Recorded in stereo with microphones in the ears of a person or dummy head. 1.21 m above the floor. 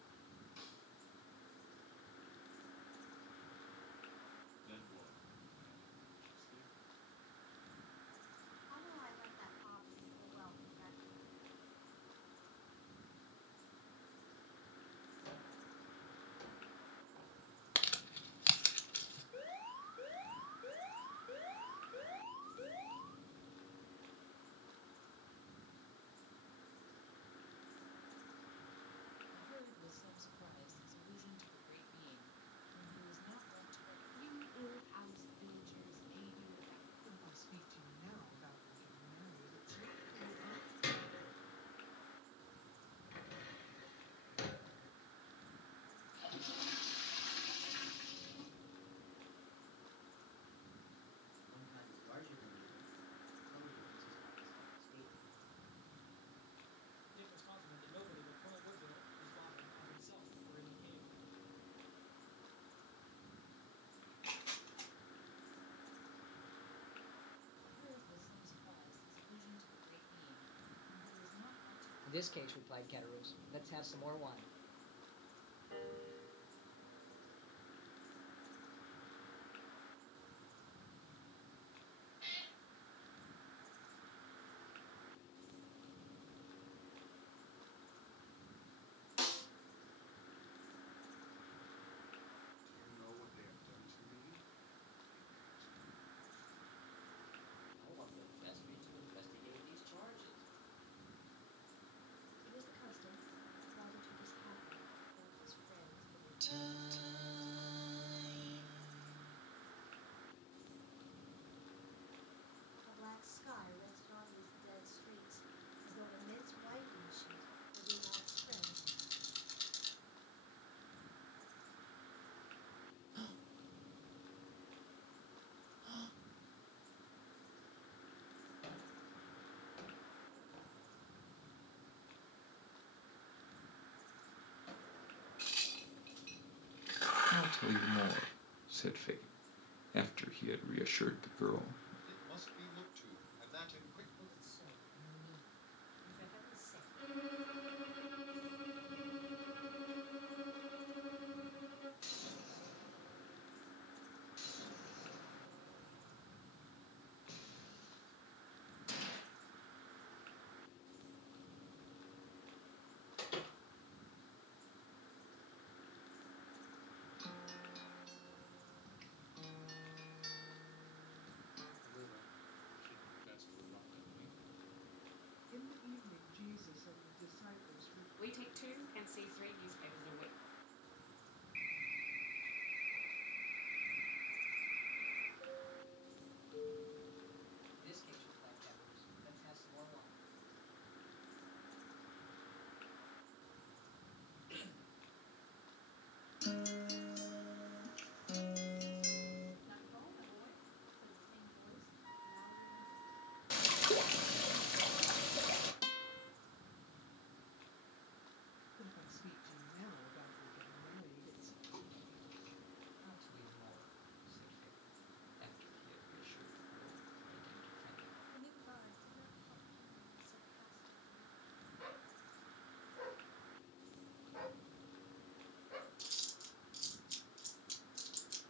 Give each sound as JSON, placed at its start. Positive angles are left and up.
{"t": 0.6, "sound": "a snare drum", "side_deg": 75, "distance_m": 4.0}
{"t": 4.6, "sound": "a man speaking", "side_deg": 25, "distance_m": 1.8}
{"t": 8.7, "sound": "a woman speaking", "side_deg": 75, "distance_m": 4.0}
{"t": 15.2, "sound": "a gunshot", "side_deg": 75, "distance_m": 2.5}
{"t": 17.8, "sound": "crumpling", "side_deg": 10, "distance_m": 0.6}
{"t": 19.3, "sound": "an alarm", "side_deg": 60, "distance_m": 3.0}
{"t": 29.3, "sound": "a woman speaking", "side_deg": 70, "distance_m": 0.9}
{"t": 34.1, "sound": "a woman speaking", "side_deg": 50, "distance_m": 1.2}
{"t": 37.0, "sound": "a woman speaking", "side_deg": 70, "distance_m": 2.5}
{"t": 39.7, "sound": "a cupboard door", "side_deg": 60, "distance_m": 0.7}
{"t": 46.1, "sound": "a toilet flushing", "side_deg": 65, "distance_m": 0.6}
{"t": 51.5, "sound": "a man speaking", "side_deg": 80, "distance_m": 2.0}
{"t": 57.1, "sound": "a man speaking", "side_deg": 50, "distance_m": 1.4}
{"t": 64.0, "sound": "tearing paper", "side_deg": 25, "distance_m": 0.9}
{"t": 67.6, "sound": "a woman speaking", "side_deg": 85, "distance_m": 1.2}
{"t": 72.0, "sound": "a man speaking", "side_deg": 25, "distance_m": 0.7}
{"t": 75.7, "sound": "a piano", "side_deg": 70, "distance_m": 2.5}
{"t": 82.2, "sound": "a cat meowing", "side_deg": 30, "distance_m": 2.0}
{"t": 89.2, "sound": "a snare drum", "side_deg": 70, "distance_m": 1.4}
{"t": 92.7, "sound": "a man speaking", "side_deg": 45, "distance_m": 3.0}
{"t": 97.8, "sound": "a man speaking", "side_deg": 50, "distance_m": 3.0}
{"t": 102.5, "sound": "a woman speaking", "side_deg": 50, "distance_m": 1.7}
{"t": 106.4, "sound": "singing", "side_deg": -35, "distance_m": 0.6}
{"t": 112.9, "sound": "a woman speaking", "side_deg": 60, "distance_m": 1.0}
{"t": 117.7, "sound": "a rattle", "side_deg": 30, "distance_m": 0.8}
{"t": 123.2, "sound": "a gasp", "side_deg": -25, "distance_m": 0.6}
{"t": 128.6, "sound": "a gunshot", "side_deg": 40, "distance_m": 1.7}
{"t": 135.4, "sound": "a crack", "side_deg": 10, "distance_m": 1.0}
{"t": 137.3, "sound": "a man speaking", "side_deg": 50, "distance_m": 0.6}
{"t": 142.1, "sound": "a man speaking", "side_deg": 50, "distance_m": 2.0}
{"t": 144.2, "sound": "a woman speaking", "side_deg": 85, "distance_m": 3.5}
{"t": 147.0, "sound": "a violin", "side_deg": 80, "distance_m": 3.0}
{"t": 152.0, "sound": "an explosion", "side_deg": 80, "distance_m": 0.9}
{"t": 158.9, "sound": "a gunshot", "side_deg": 60, "distance_m": 1.0}
{"t": 163.2, "sound": "a door slam", "side_deg": 60, "distance_m": 1.6}
{"t": 167.2, "sound": "a guitar", "side_deg": -5, "distance_m": 0.7}
{"t": 171.8, "sound": "a man speaking", "side_deg": 60, "distance_m": 1.3}
{"t": 175.5, "sound": "a woman speaking", "side_deg": 15, "distance_m": 1.7}
{"t": 178.2, "sound": "a woman speaking", "side_deg": 40, "distance_m": 1.3}
{"t": 181.6, "sound": "an alarm", "side_deg": 0, "distance_m": 0.5}
{"t": 185.4, "sound": "a chime", "side_deg": 40, "distance_m": 1.8}
{"t": 187.8, "sound": "a man speaking", "side_deg": 80, "distance_m": 4.0}
{"t": 194.5, "sound": "throat clearing", "side_deg": 75, "distance_m": 3.5}
{"t": 196.4, "sound": "a guitar", "side_deg": 35, "distance_m": 0.7}
{"t": 199.6, "sound": "a woman speaking", "side_deg": 75, "distance_m": 1.6}
{"t": 202.0, "sound": "a flute", "side_deg": 50, "distance_m": 0.9}
{"t": 203.5, "sound": "a bird", "side_deg": 40, "distance_m": 0.8}
{"t": 205.8, "sound": "a guitar", "side_deg": 30, "distance_m": 0.6}
{"t": 208.8, "sound": "a woman speaking", "side_deg": 45, "distance_m": 0.8}
{"t": 211.6, "sound": "a splash", "side_deg": 60, "distance_m": 3.5}
{"t": 213.0, "sound": "a man speaking", "side_deg": 75, "distance_m": 4.0}
{"t": 218.3, "sound": "a woman speaking", "side_deg": 80, "distance_m": 0.9}
{"t": 221.8, "sound": "a dog barking", "side_deg": 55, "distance_m": 2.5}
{"t": 226.0, "sound": "chewing", "side_deg": 40, "distance_m": 0.9}